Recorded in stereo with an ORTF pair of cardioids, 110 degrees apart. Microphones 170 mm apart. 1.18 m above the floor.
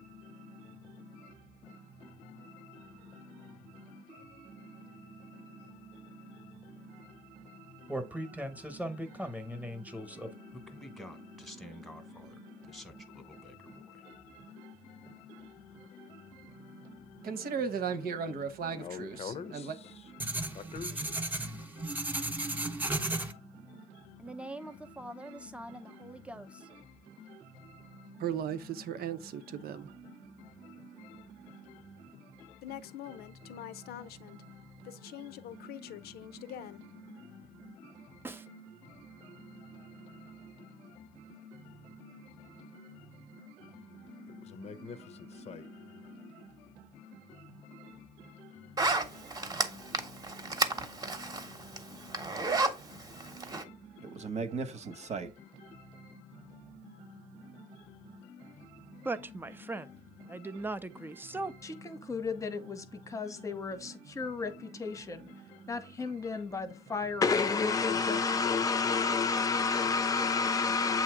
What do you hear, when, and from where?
7.9 s a man speaking: 10° right, 1.1 m
10.5 s a man speaking: straight ahead, 1.2 m
17.2 s a man speaking: 60° right, 1.1 m
18.7 s a man speaking: 40° left, 0.7 m
20.2 s writing: 10° right, 0.9 m
24.2 s a woman speaking: 5° right, 0.7 m
28.2 s a woman speaking: 70° right, 0.7 m
32.6 s a woman speaking: 70° left, 0.7 m
38.2 s a snare drum: 10° right, 0.6 m
44.3 s a man speaking: 40° left, 0.7 m
48.8 s a zipper: 20° right, 1.0 m
54.0 s a man speaking: 40° right, 1.0 m
59.0 s a woman speaking: 10° right, 0.5 m
61.6 s a woman speaking: 20° left, 0.9 m
67.2 s a blender: 20° left, 0.6 m